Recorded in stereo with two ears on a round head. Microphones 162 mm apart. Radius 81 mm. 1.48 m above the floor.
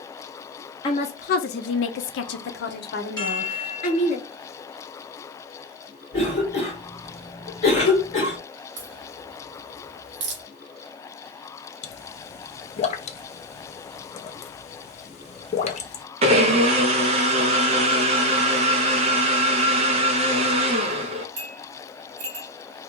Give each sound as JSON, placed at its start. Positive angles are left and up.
{"t": 0.8, "sound": "a woman speaking", "side_deg": 30, "distance_m": 0.6}
{"t": 3.2, "sound": "a chime", "side_deg": 20, "distance_m": 1.5}
{"t": 6.1, "sound": "a cough", "side_deg": 35, "distance_m": 1.6}
{"t": 8.8, "sound": "a crack", "side_deg": -70, "distance_m": 1.1}
{"t": 11.8, "sound": "a pop", "side_deg": 35, "distance_m": 0.6}
{"t": 16.2, "sound": "a blender", "side_deg": -35, "distance_m": 0.7}
{"t": 21.4, "sound": "a bell", "side_deg": -40, "distance_m": 1.1}